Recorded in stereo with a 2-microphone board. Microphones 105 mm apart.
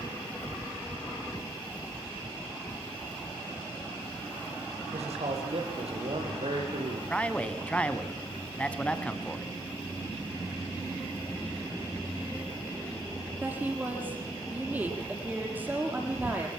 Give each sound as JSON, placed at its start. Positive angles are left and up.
{"t": 4.9, "sound": "a man speaking", "side_deg": -75, "distance_m": 6.5}
{"t": 7.1, "sound": "a man speaking", "side_deg": 10, "distance_m": 1.6}
{"t": 13.4, "sound": "a woman speaking", "side_deg": -15, "distance_m": 6.0}